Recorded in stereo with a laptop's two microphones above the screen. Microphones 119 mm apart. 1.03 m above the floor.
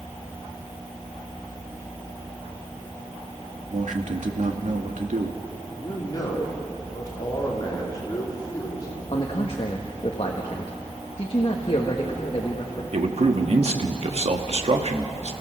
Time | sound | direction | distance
3.7 | a man speaking | 75° right (ahead or behind) | 1.8 m
5.8 | a man speaking | 30° left (ahead or behind) | 3 m
9.1 | a man speaking | 45° left (ahead or behind) | 1.5 m
12.9 | a man speaking | 55° right (ahead or behind) | 1.4 m